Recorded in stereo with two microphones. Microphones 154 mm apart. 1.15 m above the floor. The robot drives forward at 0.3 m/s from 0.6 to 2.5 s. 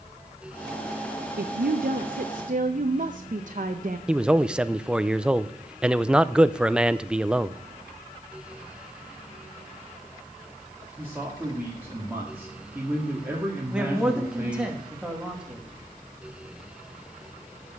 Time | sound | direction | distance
1.4 | a woman speaking | 80° right | 0.7 m
4.1 | a man speaking | 5° right (ahead or behind) | 0.5 m
11.0 | a man speaking | 15° right (ahead or behind) | 2 m
13.7 | a man speaking | 5° right (ahead or behind) | 2 m